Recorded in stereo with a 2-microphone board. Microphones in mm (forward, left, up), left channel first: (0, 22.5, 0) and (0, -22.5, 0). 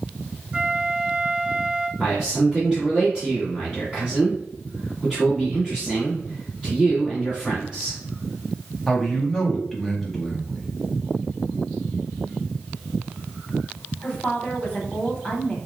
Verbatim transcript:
I have something to relate to you, my dear cousin, which will be interesting to you and your friends. How do you know it? Demanded Langley. Her father was an old unmarried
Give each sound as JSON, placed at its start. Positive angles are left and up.
{"t": 0.5, "sound": "a flute", "side_deg": -20, "distance_m": 0.5}
{"t": 2.0, "sound": "a man speaking", "side_deg": -15, "distance_m": 1.7}
{"t": 8.9, "sound": "a man speaking", "side_deg": 5, "distance_m": 1.0}
{"t": 14.0, "sound": "a woman speaking", "side_deg": 25, "distance_m": 1.2}